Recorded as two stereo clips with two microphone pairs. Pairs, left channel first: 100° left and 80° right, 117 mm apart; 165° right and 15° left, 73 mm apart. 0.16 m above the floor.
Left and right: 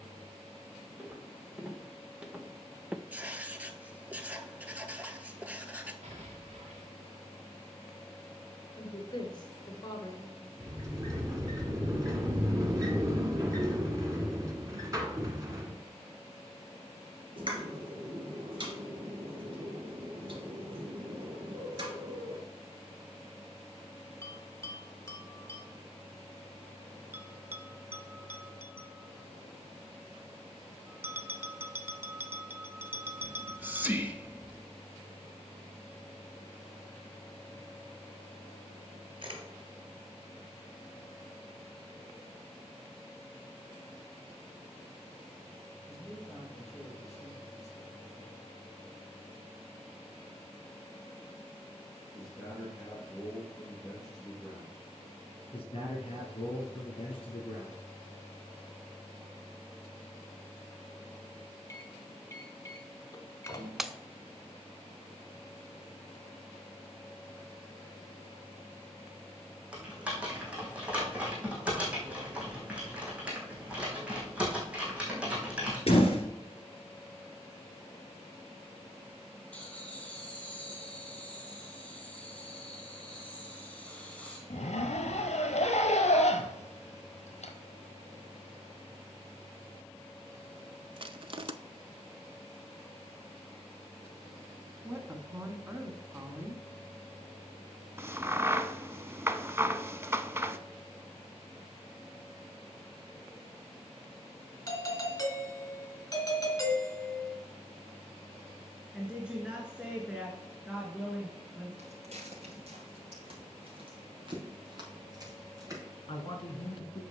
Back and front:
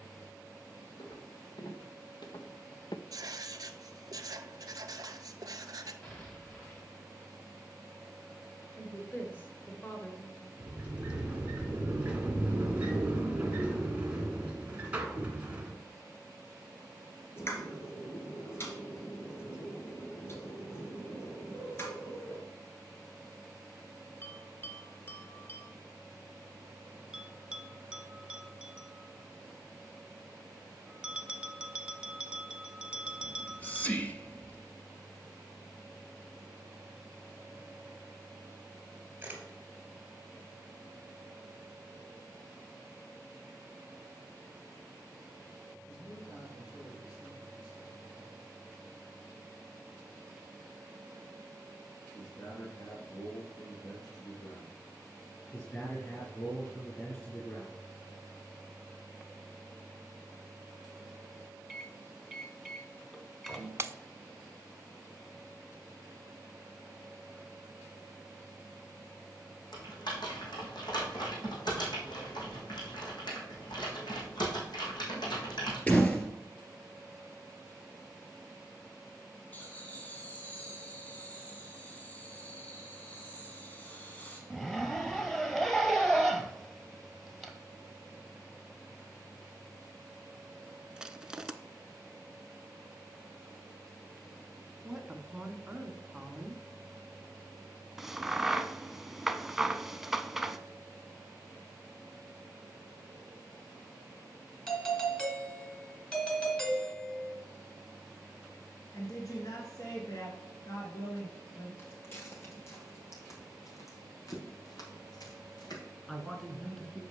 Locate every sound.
1.0 s footsteps: 165° right, 3.5 m; by 3.0 s 160° right, 0.6 m
3.1 s writing: 10° right, 0.7 m
6.0 s an explosion: 100° right, 4 m
8.8 s a woman speaking: 135° left, 1.9 m
10.6 s a sliding door: 45° right, 1.8 m
17.4 s a pop: 115° right, 2.5 m
24.2 s a bell: 150° left, 1.6 m
27.1 s a bell: 40° right, 0.8 m
33.2 s whispering: 130° right, 1.1 m
39.2 s a camera shutter: 50° right, 3 m
45.9 s a man speaking: 175° right, 4.5 m
52.1 s a man speaking: 170° right, 2.5 m
55.5 s a man speaking: 135° left, 4 m
61.7 s a microwave: 100° left, 1.2 m
63.8 s breaking glass: straight ahead, 0.5 m
69.7 s typing on a keyboard: 160° right, 3.5 m
75.9 s a door slam: 125° left, 2.5 m
79.5 s laughter: 160° left, 1.6 m
84.5 s a zipper: 110° left, 1.1 m
91.0 s crushing: 60° right, 0.5 m
94.8 s a woman speaking: 55° right, 1.3 m
98.0 s a crack: 55° right, 0.5 m
104.7 s a doorbell: 125° left, 2 m
108.9 s a woman speaking: 160° right, 1.8 m
111.8 s footsteps: 105° right, 4 m; by 115.8 s 145° right, 3.5 m
116.1 s a man speaking: 115° left, 2 m